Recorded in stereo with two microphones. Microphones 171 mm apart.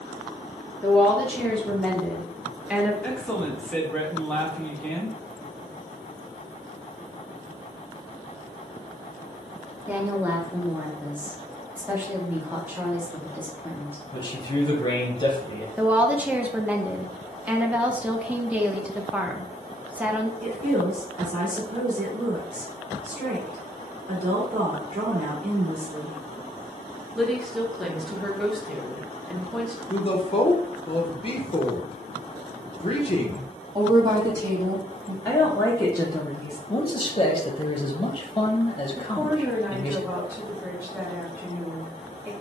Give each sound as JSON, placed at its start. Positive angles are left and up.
{"t": 0.8, "sound": "a woman speaking", "side_deg": 5, "distance_m": 1.0}
{"t": 3.0, "sound": "a man speaking", "side_deg": 5, "distance_m": 1.0}
{"t": 9.9, "sound": "a woman speaking", "side_deg": -10, "distance_m": 1.0}
{"t": 14.1, "sound": "a man speaking", "side_deg": 25, "distance_m": 0.8}
{"t": 15.8, "sound": "a woman speaking", "side_deg": -10, "distance_m": 0.5}
{"t": 20.4, "sound": "a woman speaking", "side_deg": -45, "distance_m": 1.7}
{"t": 27.1, "sound": "a woman speaking", "side_deg": 0, "distance_m": 0.8}
{"t": 29.9, "sound": "a woman speaking", "side_deg": 35, "distance_m": 0.7}
{"t": 33.8, "sound": "a woman speaking", "side_deg": -25, "distance_m": 0.8}
{"t": 35.2, "sound": "a woman speaking", "side_deg": 20, "distance_m": 0.6}
{"t": 36.7, "sound": "a man speaking", "side_deg": 30, "distance_m": 0.5}
{"t": 39.0, "sound": "a woman speaking", "side_deg": -10, "distance_m": 1.0}